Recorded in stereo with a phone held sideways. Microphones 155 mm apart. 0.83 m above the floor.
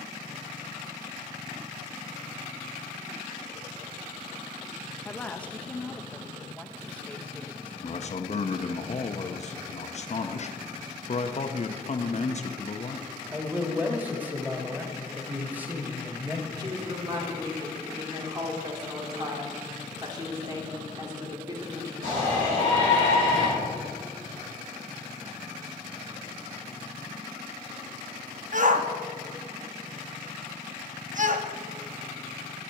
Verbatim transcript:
At last we came out of them and went to the state. I saw Bernard in the hall. I was not astonished, for I thought he had come in answer to the light. I will well, said Sir Lionel, that we have seen him yet. It is remarkable that he had called us all the time, but he was taken as to the business.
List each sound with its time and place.
5.0 s a woman speaking: 10° left (ahead or behind), 0.7 m
7.8 s a man speaking: 45° left (ahead or behind), 0.6 m
13.3 s a man speaking: 10° right (ahead or behind), 1.3 m
16.6 s a woman speaking: 25° right (ahead or behind), 1.9 m
22.0 s a shout: 55° right (ahead or behind), 4.5 m
28.5 s a shout: 55° right (ahead or behind), 0.9 m